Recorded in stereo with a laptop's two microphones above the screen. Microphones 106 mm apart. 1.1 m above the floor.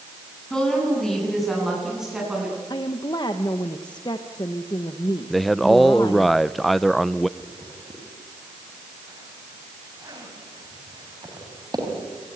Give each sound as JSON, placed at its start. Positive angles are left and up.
{"t": 0.5, "sound": "a woman speaking", "side_deg": 5, "distance_m": 10.0}
{"t": 2.7, "sound": "a woman speaking", "side_deg": 40, "distance_m": 1.1}
{"t": 5.3, "sound": "a man speaking", "side_deg": 0, "distance_m": 0.6}
{"t": 7.4, "sound": "a zipper", "side_deg": -35, "distance_m": 4.0}